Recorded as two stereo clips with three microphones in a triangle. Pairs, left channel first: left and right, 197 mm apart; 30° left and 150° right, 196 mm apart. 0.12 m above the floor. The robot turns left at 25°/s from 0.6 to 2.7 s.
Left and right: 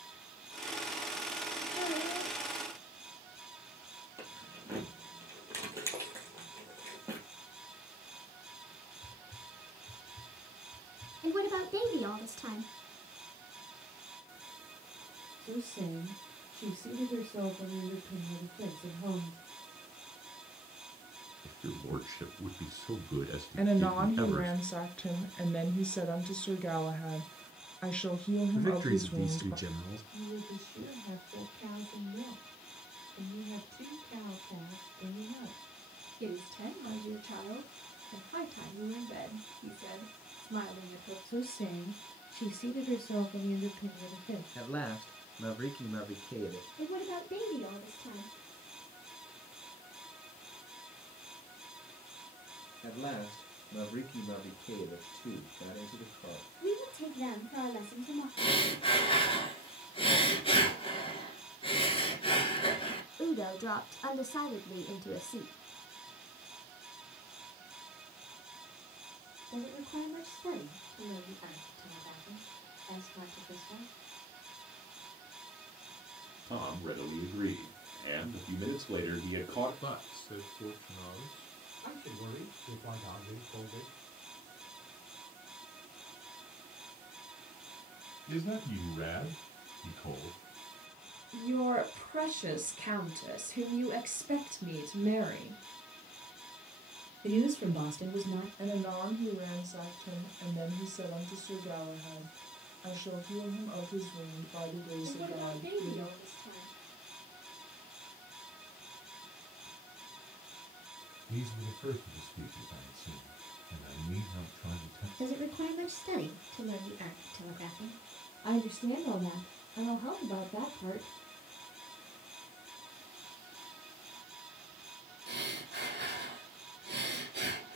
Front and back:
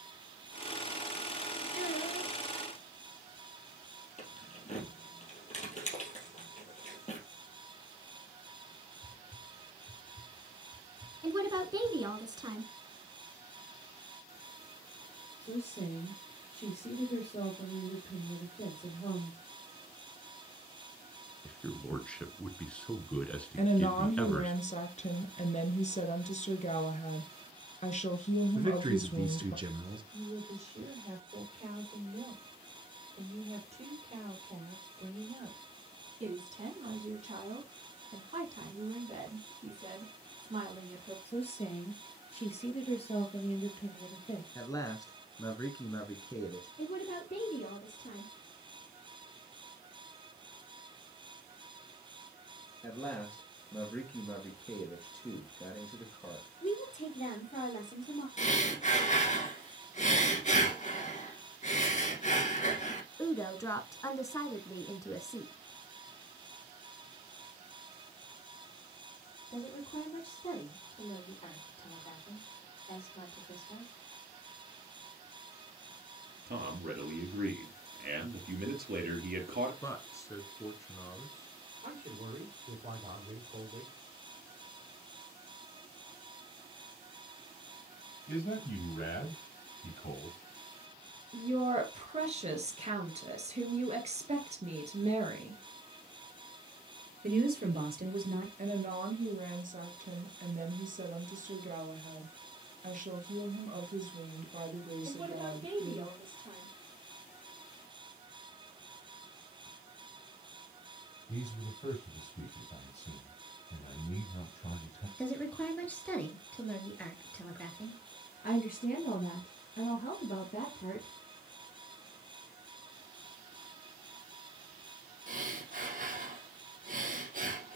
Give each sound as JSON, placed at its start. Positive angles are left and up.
{"t": 1.8, "sound": "a child speaking", "azimuth_deg": 30, "distance_m": 1.7}
{"t": 4.2, "sound": "keys jangling", "azimuth_deg": -15, "distance_m": 2.5}
{"t": 9.0, "sound": "whispering", "azimuth_deg": -25, "distance_m": 5.0}
{"t": 11.2, "sound": "a woman speaking", "azimuth_deg": -130, "distance_m": 1.3}
{"t": 15.4, "sound": "a woman speaking", "azimuth_deg": -20, "distance_m": 3.0}
{"t": 21.4, "sound": "a man speaking", "azimuth_deg": -45, "distance_m": 1.2}
{"t": 23.6, "sound": "a woman speaking", "azimuth_deg": 10, "distance_m": 1.4}
{"t": 28.6, "sound": "a man speaking", "azimuth_deg": -135, "distance_m": 1.2}
{"t": 30.1, "sound": "a woman speaking", "azimuth_deg": -100, "distance_m": 3.5}
{"t": 36.2, "sound": "a woman speaking", "azimuth_deg": -100, "distance_m": 4.0}
{"t": 41.2, "sound": "a woman speaking", "azimuth_deg": 80, "distance_m": 2.0}
{"t": 44.5, "sound": "a man speaking", "azimuth_deg": 25, "distance_m": 1.0}
{"t": 46.8, "sound": "a woman speaking", "azimuth_deg": 65, "distance_m": 2.5}
{"t": 52.8, "sound": "a man speaking", "azimuth_deg": 105, "distance_m": 1.8}
{"t": 56.6, "sound": "a woman speaking", "azimuth_deg": 65, "distance_m": 3.0}
{"t": 58.4, "sound": "breathing", "azimuth_deg": 45, "distance_m": 1.8}
{"t": 63.2, "sound": "a woman speaking", "azimuth_deg": 65, "distance_m": 1.1}
{"t": 69.5, "sound": "a woman speaking", "azimuth_deg": -20, "distance_m": 5.0}
{"t": 76.5, "sound": "a man speaking", "azimuth_deg": -155, "distance_m": 2.5}
{"t": 79.8, "sound": "a man speaking", "azimuth_deg": 80, "distance_m": 1.1}
{"t": 81.8, "sound": "a man speaking", "azimuth_deg": -100, "distance_m": 3.5}
{"t": 88.3, "sound": "a man speaking", "azimuth_deg": 55, "distance_m": 4.0}
{"t": 91.3, "sound": "a woman speaking", "azimuth_deg": -110, "distance_m": 1.9}
{"t": 97.2, "sound": "a woman speaking", "azimuth_deg": -130, "distance_m": 2.5}
{"t": 98.6, "sound": "a woman speaking", "azimuth_deg": -155, "distance_m": 2.0}
{"t": 105.0, "sound": "a woman speaking", "azimuth_deg": -90, "distance_m": 4.0}
{"t": 111.3, "sound": "a man speaking", "azimuth_deg": -25, "distance_m": 5.5}
{"t": 115.2, "sound": "a woman speaking", "azimuth_deg": -50, "distance_m": 2.5}
{"t": 118.4, "sound": "a woman speaking", "azimuth_deg": 35, "distance_m": 1.9}
{"t": 125.3, "sound": "breathing", "azimuth_deg": -110, "distance_m": 1.4}